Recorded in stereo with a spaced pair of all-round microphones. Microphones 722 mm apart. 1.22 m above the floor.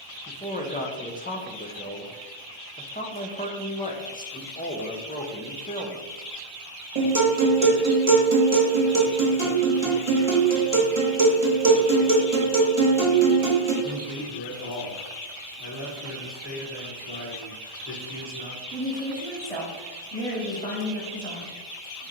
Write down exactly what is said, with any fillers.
Before it got to the top of the hill, I thought my parting lights was all but broken and killed. He needs to himself, merely finding of his own.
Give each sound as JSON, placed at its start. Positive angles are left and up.
{"t": 0.3, "sound": "a man speaking", "side_deg": 15, "distance_m": 0.5}
{"t": 7.0, "sound": "a guitar", "side_deg": -45, "distance_m": 1.1}
{"t": 13.8, "sound": "a man speaking", "side_deg": 35, "distance_m": 0.7}
{"t": 18.7, "sound": "a woman speaking", "side_deg": 60, "distance_m": 1.4}